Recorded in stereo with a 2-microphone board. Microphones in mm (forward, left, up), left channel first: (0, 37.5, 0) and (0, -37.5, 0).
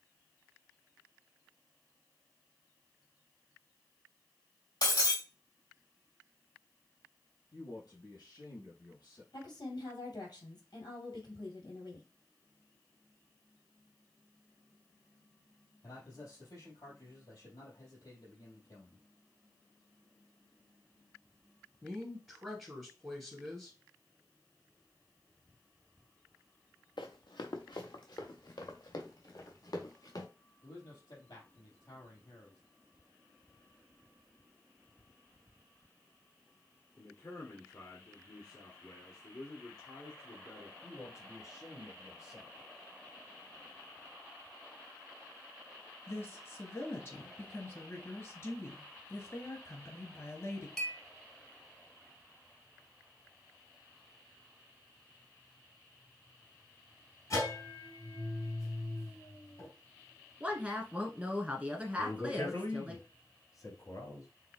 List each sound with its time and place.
4.8 s breaking glass: 60° left (ahead or behind), 2 m
7.5 s a man speaking: 60° left (ahead or behind), 3.5 m
9.3 s a woman speaking: 65° left (ahead or behind), 2.5 m
15.8 s a man speaking: 60° left (ahead or behind), 4 m
21.8 s a woman speaking: 5° right (ahead or behind), 1.6 m
27.0 s running footsteps: 85° left, 0.9 m; by 30.3 s 60° left (ahead or behind), 3 m
30.6 s a man speaking: 65° left (ahead or behind), 4 m
37.0 s a man speaking: 50° left (ahead or behind), 1.8 m
40.8 s a man speaking: 45° left (ahead or behind), 1.8 m
46.1 s a woman speaking: 35° left (ahead or behind), 2.0 m
50.8 s a clink: 5° left (ahead or behind), 1.1 m
57.3 s a bell: 50° left (ahead or behind), 3 m
60.4 s a woman speaking: 15° right (ahead or behind), 1.3 m
62.0 s a man speaking: 45° left (ahead or behind), 1.8 m